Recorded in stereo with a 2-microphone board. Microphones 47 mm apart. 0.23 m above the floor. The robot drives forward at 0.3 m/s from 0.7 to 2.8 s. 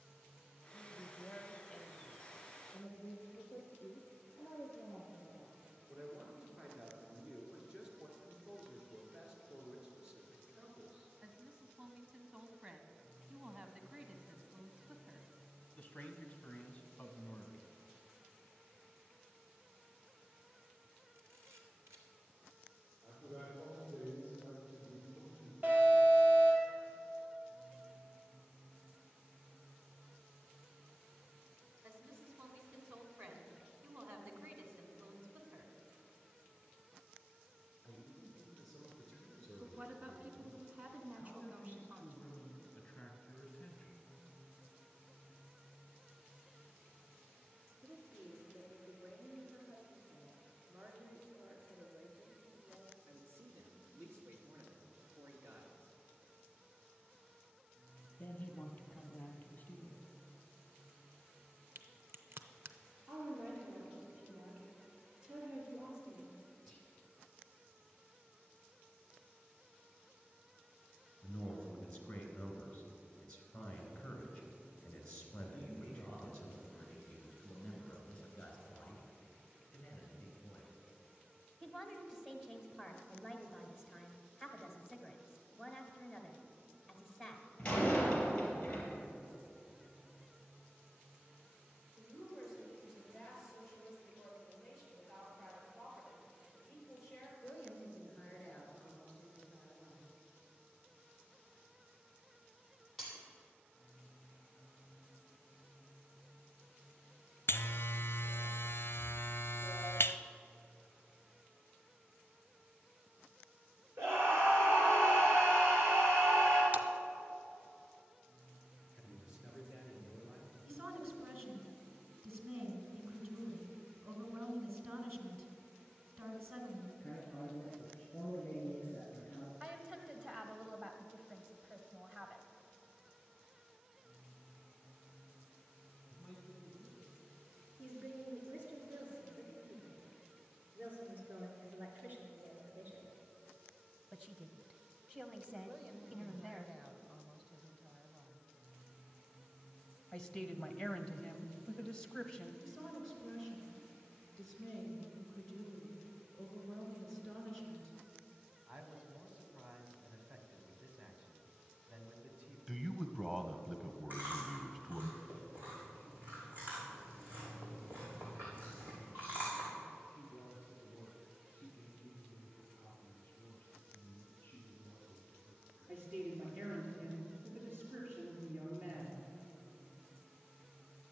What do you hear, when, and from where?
0.7 s a woman speaking: 15° left (ahead or behind), 1.1 m
2.7 s a woman speaking: 45° left (ahead or behind), 4.5 m
5.9 s a man speaking: 20° right (ahead or behind), 3.5 m
11.2 s a woman speaking: 30° right (ahead or behind), 1.6 m
15.8 s a man speaking: 25° left (ahead or behind), 1.7 m
21.1 s a camera shutter: 70° right (ahead or behind), 2.5 m
23.0 s a man speaking: 35° right (ahead or behind), 5.5 m
25.6 s an alarm: 30° right (ahead or behind), 4 m
31.8 s a woman speaking: 50° right (ahead or behind), 1.9 m
37.8 s a man speaking: 5° left (ahead or behind), 3 m
39.6 s a woman speaking: 35° right (ahead or behind), 2 m
41.1 s a man speaking: 25° left (ahead or behind), 1.9 m
47.8 s a woman speaking: 35° right (ahead or behind), 3 m
53.1 s a man speaking: 50° right (ahead or behind), 3 m
58.2 s a man speaking: 40° left (ahead or behind), 2 m
61.8 s a crack: 65° right (ahead or behind), 0.8 m
63.1 s a woman speaking: 20° right (ahead or behind), 5 m
66.7 s whispering: 5° left (ahead or behind), 1.5 m
71.2 s a man speaking: 20° left (ahead or behind), 3.5 m
75.5 s a man speaking: 20° left (ahead or behind), 4 m
81.6 s a woman speaking: 5° right (ahead or behind), 1.4 m
87.6 s a door slam: 25° left (ahead or behind), 3.5 m
92.0 s a woman speaking: 10° left (ahead or behind), 5 m
97.4 s a woman speaking: 10° left (ahead or behind), 4 m
103.0 s breaking glass: 5° left (ahead or behind), 3 m
107.5 s a buzzer: 60° left (ahead or behind), 0.6 m
114.0 s a scream: 60° right (ahead or behind), 3.5 m
116.7 s a splash: 40° right (ahead or behind), 0.6 m
118.9 s a man speaking: 10° right (ahead or behind), 4 m
120.7 s a woman speaking: 55° right (ahead or behind), 2.5 m
127.0 s a man speaking: 45° left (ahead or behind), 3.5 m
129.6 s a woman speaking: 25° right (ahead or behind), 1.5 m
136.1 s a man speaking: 15° left (ahead or behind), 2 m
137.8 s a woman speaking: 35° right (ahead or behind), 3.5 m
144.1 s a woman speaking: 20° right (ahead or behind), 1.0 m
145.6 s a woman speaking: 25° right (ahead or behind), 1.3 m
150.1 s a woman speaking: 15° left (ahead or behind), 1.1 m
152.6 s a woman speaking: 10° left (ahead or behind), 3.5 m
158.7 s a man speaking: 25° right (ahead or behind), 1.8 m
162.7 s a man speaking: 20° right (ahead or behind), 1.1 m
164.1 s chewing: 35° right (ahead or behind), 6 m
170.1 s a man speaking: 45° left (ahead or behind), 5 m
175.9 s a woman speaking: 45° right (ahead or behind), 5 m